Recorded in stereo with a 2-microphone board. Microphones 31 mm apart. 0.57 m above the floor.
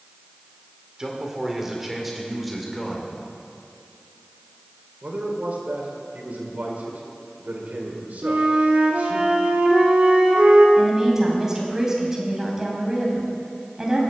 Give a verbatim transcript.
Jump before he has a chance to use his gun. Whether it was that he was invited, or that he came of himself... In the meantime Mister Bruce continued on down the river, and unbeknownst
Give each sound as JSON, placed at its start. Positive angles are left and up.
{"t": 1.0, "sound": "a man speaking", "side_deg": -20, "distance_m": 2.0}
{"t": 5.0, "sound": "a man speaking", "side_deg": -65, "distance_m": 2.0}
{"t": 8.2, "sound": "a flute", "side_deg": -50, "distance_m": 1.7}
{"t": 10.8, "sound": "a woman speaking", "side_deg": -15, "distance_m": 3.0}